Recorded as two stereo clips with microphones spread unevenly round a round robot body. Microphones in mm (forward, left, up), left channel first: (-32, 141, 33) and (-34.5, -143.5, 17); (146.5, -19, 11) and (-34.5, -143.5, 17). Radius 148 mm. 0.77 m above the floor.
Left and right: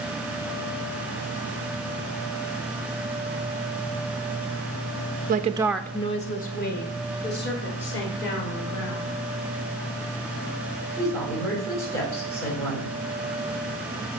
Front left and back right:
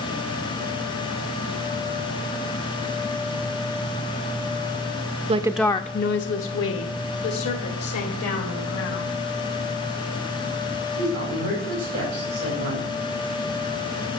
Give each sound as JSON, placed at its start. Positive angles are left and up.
{"t": 5.3, "sound": "a woman speaking", "azimuth_deg": -110, "distance_m": 0.5}
{"t": 11.0, "sound": "a woman speaking", "azimuth_deg": 170, "distance_m": 5.0}